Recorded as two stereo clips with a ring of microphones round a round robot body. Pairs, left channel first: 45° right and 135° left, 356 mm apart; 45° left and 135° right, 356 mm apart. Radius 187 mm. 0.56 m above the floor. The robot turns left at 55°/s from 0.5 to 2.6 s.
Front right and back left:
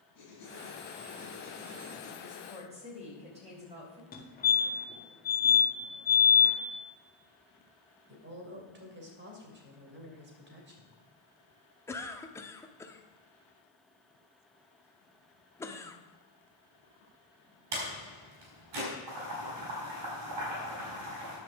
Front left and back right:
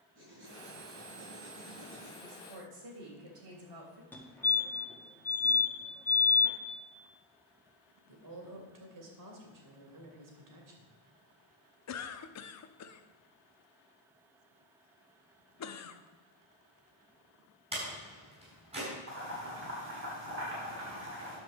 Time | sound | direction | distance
0.1 | writing | 75° right | 5 m
2.2 | a woman speaking | 130° right | 3.5 m
4.1 | a fire alarm | 30° right | 1.8 m
8.1 | a woman speaking | 165° right | 2.5 m
11.9 | a cough | 35° left | 0.9 m
17.7 | a door slam | 150° left | 4.5 m
19.1 | boiling | 170° left | 5 m